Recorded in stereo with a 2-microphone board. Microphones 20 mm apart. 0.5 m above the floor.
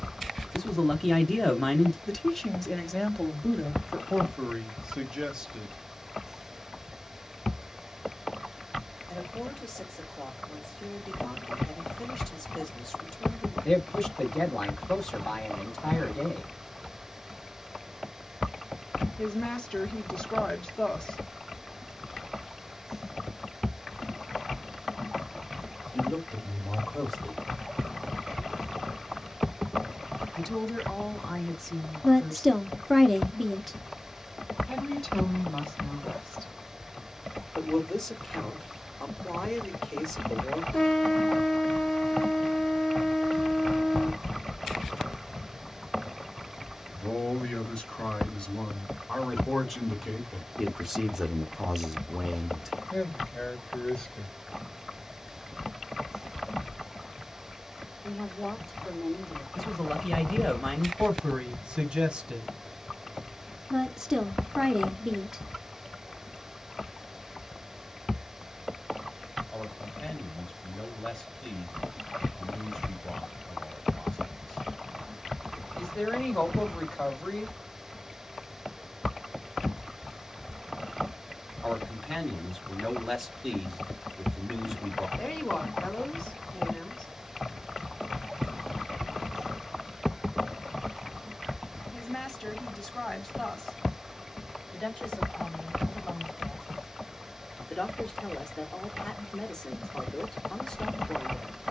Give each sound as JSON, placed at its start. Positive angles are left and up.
{"t": 0.5, "sound": "a man speaking", "side_deg": 15, "distance_m": 0.9}
{"t": 2.1, "sound": "a woman speaking", "side_deg": 15, "distance_m": 0.9}
{"t": 4.1, "sound": "a man speaking", "side_deg": -25, "distance_m": 0.8}
{"t": 9.1, "sound": "a woman speaking", "side_deg": 25, "distance_m": 1.8}
{"t": 13.7, "sound": "a man speaking", "side_deg": 30, "distance_m": 1.0}
{"t": 19.2, "sound": "a woman speaking", "side_deg": 45, "distance_m": 0.9}
{"t": 25.9, "sound": "a man speaking", "side_deg": 20, "distance_m": 1.9}
{"t": 30.3, "sound": "a woman speaking", "side_deg": 15, "distance_m": 0.8}
{"t": 32.0, "sound": "a woman speaking", "side_deg": 0, "distance_m": 0.7}
{"t": 34.7, "sound": "a woman speaking", "side_deg": 25, "distance_m": 1.9}
{"t": 37.5, "sound": "a man speaking", "side_deg": 25, "distance_m": 1.2}
{"t": 40.7, "sound": "a trumpet", "side_deg": 50, "distance_m": 2.0}
{"t": 46.9, "sound": "a man speaking", "side_deg": 55, "distance_m": 1.9}
{"t": 49.1, "sound": "a man speaking", "side_deg": 10, "distance_m": 1.9}
{"t": 50.6, "sound": "a man speaking", "side_deg": -5, "distance_m": 1.0}
{"t": 52.9, "sound": "a man speaking", "side_deg": 45, "distance_m": 2.0}
{"t": 58.0, "sound": "a woman speaking", "side_deg": 30, "distance_m": 1.2}
{"t": 59.5, "sound": "a man speaking", "side_deg": 0, "distance_m": 0.9}
{"t": 61.0, "sound": "a man speaking", "side_deg": -45, "distance_m": 1.1}
{"t": 63.7, "sound": "a woman speaking", "side_deg": -15, "distance_m": 0.8}
{"t": 69.5, "sound": "a man speaking", "side_deg": 30, "distance_m": 1.3}
{"t": 75.8, "sound": "a woman speaking", "side_deg": 40, "distance_m": 2.0}
{"t": 81.6, "sound": "a man speaking", "side_deg": -5, "distance_m": 1.4}
{"t": 85.2, "sound": "a woman speaking", "side_deg": 45, "distance_m": 1.5}
{"t": 91.9, "sound": "a woman speaking", "side_deg": 25, "distance_m": 2.5}
{"t": 94.7, "sound": "a woman speaking", "side_deg": 45, "distance_m": 2.5}
{"t": 97.7, "sound": "a woman speaking", "side_deg": 30, "distance_m": 1.0}